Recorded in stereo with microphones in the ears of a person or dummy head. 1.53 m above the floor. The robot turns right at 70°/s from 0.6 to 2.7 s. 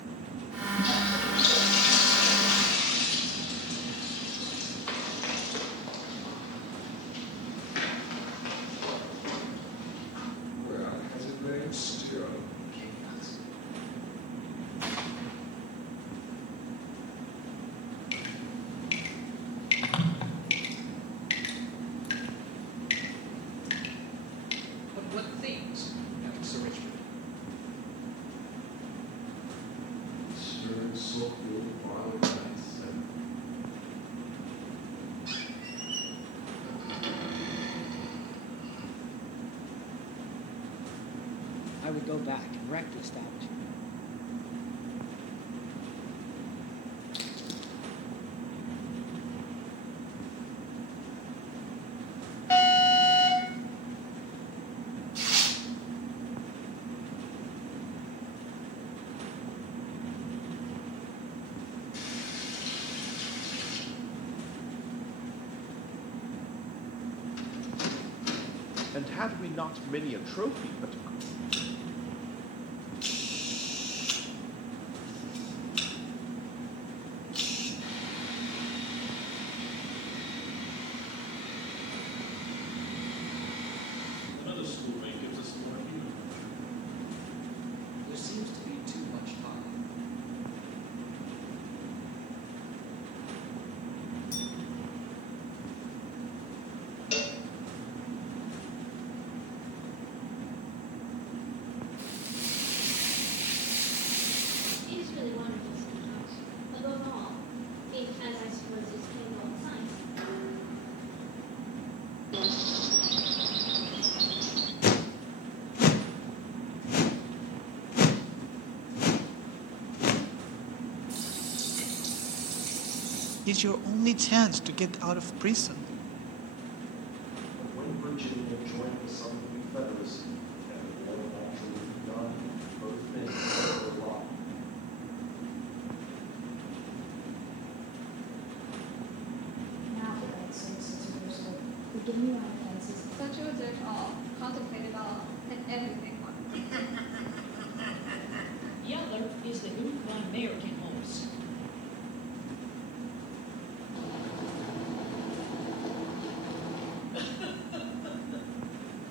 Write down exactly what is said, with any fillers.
I would go back and wreck the establishment. And had we not many a trophy, but another schoolmate gives us more humor. There seems to be too much time. It's your only chance to get out of prison. But when Virginia joined the Southern Confederacy and the war actually begun, both things were wrong. Now for God's sake, Sister Ursula, forgive me my offenses. Such a did all, contemplated all, and everything one. The other is the new American horse.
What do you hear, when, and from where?
0.8 s a toilet flushing: 15° right, 7 m; by 5.7 s 120° left, 7 m
4.9 s running footsteps: 10° left (ahead or behind), 3.5 m; by 10.3 s 65° left (ahead or behind), 7 m
10.5 s a man speaking: 65° left (ahead or behind), 4.5 m
14.8 s a gunshot: 10° right (ahead or behind), 1.6 m
18.1 s dripping: 30° left (ahead or behind), 1.6 m
24.9 s a man speaking: 45° right (ahead or behind), 1.6 m
30.3 s a man speaking: 65° left (ahead or behind), 5 m
32.2 s a snare drum: 75° right (ahead or behind), 1.1 m
35.3 s a squeak: 30° right (ahead or behind), 6 m
41.8 s a man speaking: 30° left (ahead or behind), 0.7 m
47.1 s a crack: 30° left (ahead or behind), 1.4 m
52.5 s an alarm: 10° left (ahead or behind), 3 m
55.1 s tearing paper: 65° right (ahead or behind), 6.5 m
61.9 s a running tap: 60° left (ahead or behind), 3.5 m
67.4 s a rattle: 75° left (ahead or behind), 2.5 m
68.9 s a man speaking: 5° left (ahead or behind), 0.8 m
71.2 s a camera shutter: 5° left (ahead or behind), 3.5 m
77.8 s sawing: 35° left (ahead or behind), 9.5 m
84.4 s a man speaking: 70° left (ahead or behind), 3 m
88.0 s a man speaking: 55° right (ahead or behind), 3.5 m
94.3 s a clink: 15° left (ahead or behind), 3 m
97.1 s a cowbell: 35° left (ahead or behind), 3.5 m
102.0 s frying: 15° right (ahead or behind), 1.5 m
104.9 s a woman speaking: 50° right (ahead or behind), 4.5 m
110.2 s dishes clattering: 55° right (ahead or behind), 5.5 m
112.3 s a bird: 35° right (ahead or behind), 1.1 m
114.8 s a whoosh: 45° left (ahead or behind), 0.6 m
121.1 s a running tap: 65° right (ahead or behind), 5.5 m
123.5 s a man speaking: 85° right, 0.5 m
127.6 s a man speaking: 15° left (ahead or behind), 9 m
133.3 s breathing: 50° left (ahead or behind), 7 m
139.9 s a woman speaking: 30° right (ahead or behind), 3 m
143.2 s a woman speaking: 20° right (ahead or behind), 9.5 m
146.5 s laughter: 90° right, 5 m
148.8 s a woman speaking: 40° left (ahead or behind), 2.5 m
153.9 s boiling: 25° left (ahead or behind), 2.5 m
157.1 s a giggle: 40° left (ahead or behind), 5 m